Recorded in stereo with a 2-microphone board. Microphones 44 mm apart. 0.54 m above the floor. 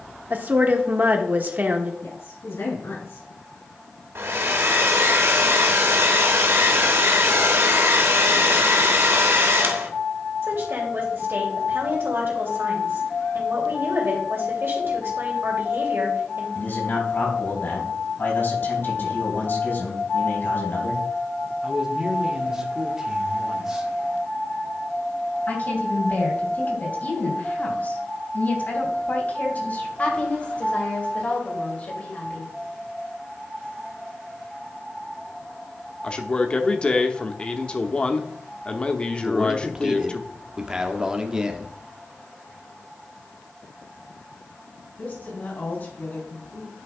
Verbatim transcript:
A sort of mud was found. Yes, it was very nice. Such then was the state of paleontological science, and what we knew of it was sufficient to explain our behavior in... And is it not probable that, by thus attempting to heal one schism, we may cause another? I was nearly in the school team once. I can't even bear to think of it, even in the house. And yet I don't quite care to destroy... Happiness desires that all the world should be happy. I should work every day from eight until one, and my leisure I should give to... We paddled on again. This did not altogether complete.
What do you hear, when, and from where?
0.3 s a woman speaking: 40° right (ahead or behind), 1.0 m
2.0 s a woman speaking: 75° left (ahead or behind), 5 m
4.2 s a hair dryer: 70° right (ahead or behind), 1.1 m
10.4 s a woman speaking: 60° right (ahead or behind), 2.5 m
16.6 s a man speaking: 55° left (ahead or behind), 3.5 m
21.6 s a man speaking: 15° right (ahead or behind), 1.5 m
25.5 s a woman speaking: 40° left (ahead or behind), 3 m
30.0 s a woman speaking: 35° left (ahead or behind), 2.5 m
36.0 s a man speaking: 25° left (ahead or behind), 0.8 m
39.2 s a man speaking: 15° right (ahead or behind), 0.8 m
45.0 s a woman speaking: 50° left (ahead or behind), 3 m